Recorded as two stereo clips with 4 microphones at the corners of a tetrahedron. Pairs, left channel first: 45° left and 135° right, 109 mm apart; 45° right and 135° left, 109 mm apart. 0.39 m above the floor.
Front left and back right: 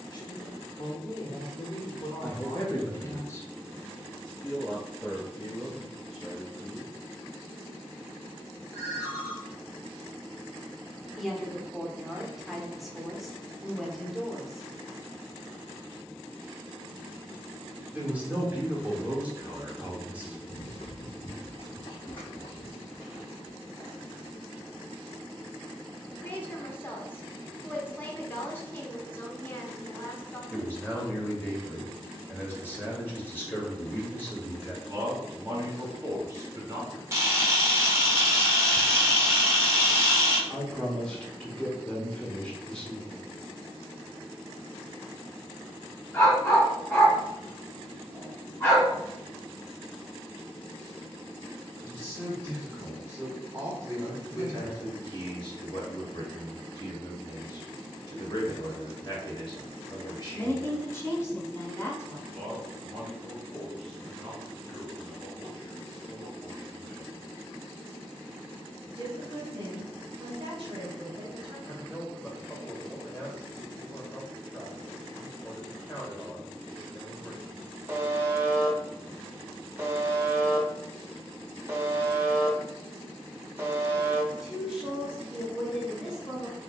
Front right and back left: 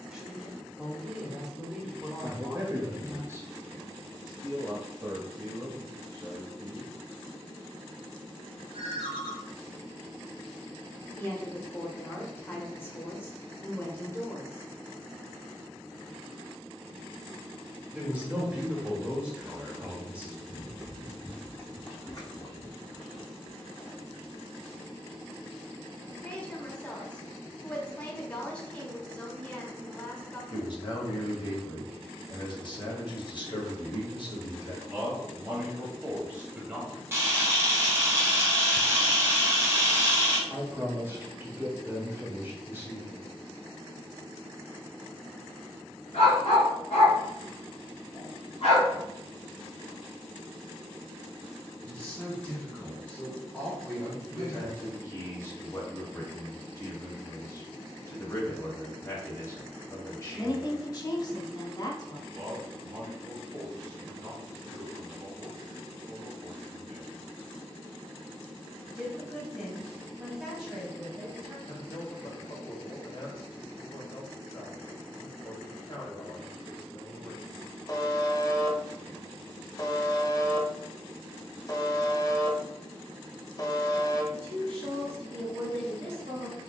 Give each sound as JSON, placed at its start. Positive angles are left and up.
{"t": 0.1, "sound": "a woman speaking", "azimuth_deg": 55, "distance_m": 1.1}
{"t": 2.2, "sound": "a man speaking", "azimuth_deg": 90, "distance_m": 0.9}
{"t": 4.2, "sound": "a man speaking", "azimuth_deg": 130, "distance_m": 1.2}
{"t": 8.7, "sound": "a ringtone", "azimuth_deg": 140, "distance_m": 2.0}
{"t": 11.2, "sound": "a woman speaking", "azimuth_deg": -45, "distance_m": 0.8}
{"t": 17.9, "sound": "a man speaking", "azimuth_deg": -175, "distance_m": 1.1}
{"t": 20.5, "sound": "running footsteps", "azimuth_deg": 65, "distance_m": 1.0}
{"t": 26.1, "sound": "a woman speaking", "azimuth_deg": 10, "distance_m": 0.9}
{"t": 30.5, "sound": "a man speaking", "azimuth_deg": -20, "distance_m": 1.6}
{"t": 34.9, "sound": "a man speaking", "azimuth_deg": -165, "distance_m": 1.4}
{"t": 37.1, "sound": "a camera shutter", "azimuth_deg": -175, "distance_m": 1.0}
{"t": 40.5, "sound": "a man speaking", "azimuth_deg": 115, "distance_m": 1.2}
{"t": 46.1, "sound": "a dog barking", "azimuth_deg": -20, "distance_m": 1.9}
{"t": 51.8, "sound": "a man speaking", "azimuth_deg": -115, "distance_m": 1.4}
{"t": 54.3, "sound": "a man speaking", "azimuth_deg": 15, "distance_m": 1.6}
{"t": 60.4, "sound": "a woman speaking", "azimuth_deg": -10, "distance_m": 1.1}
{"t": 62.3, "sound": "a man speaking", "azimuth_deg": 130, "distance_m": 1.8}
{"t": 68.9, "sound": "a woman speaking", "azimuth_deg": -160, "distance_m": 1.2}
{"t": 71.7, "sound": "a man speaking", "azimuth_deg": -15, "distance_m": 2.0}
{"t": 77.9, "sound": "a buzzer", "azimuth_deg": -75, "distance_m": 0.8}
{"t": 84.3, "sound": "a woman speaking", "azimuth_deg": 140, "distance_m": 1.6}